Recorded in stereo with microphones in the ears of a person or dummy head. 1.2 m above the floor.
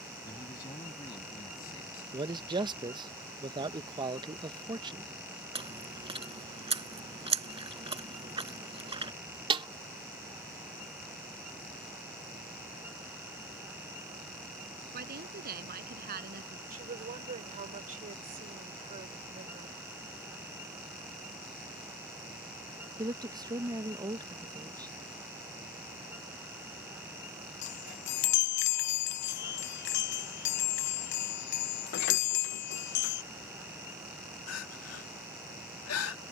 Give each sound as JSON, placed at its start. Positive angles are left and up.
{"t": 0.2, "sound": "a man speaking", "side_deg": 20}
{"t": 2.1, "sound": "a man speaking", "side_deg": -25}
{"t": 5.5, "sound": "chewing", "side_deg": -25}
{"t": 9.5, "sound": "a snare drum", "side_deg": -25}
{"t": 14.9, "sound": "a woman speaking", "side_deg": -55}
{"t": 16.7, "sound": "a woman speaking", "side_deg": -35}
{"t": 23.0, "sound": "a woman speaking", "side_deg": -15}
{"t": 27.6, "sound": "a chime", "side_deg": 60}
{"t": 34.5, "sound": "crying", "side_deg": 85}